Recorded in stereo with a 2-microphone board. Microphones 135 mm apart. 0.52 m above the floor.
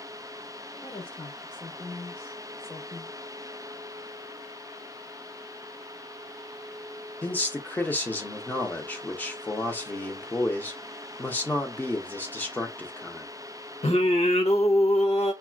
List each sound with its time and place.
0.8 s a woman speaking: 10° left (ahead or behind), 0.9 m
7.2 s a man speaking: 15° left (ahead or behind), 0.9 m
13.8 s singing: 55° left (ahead or behind), 0.8 m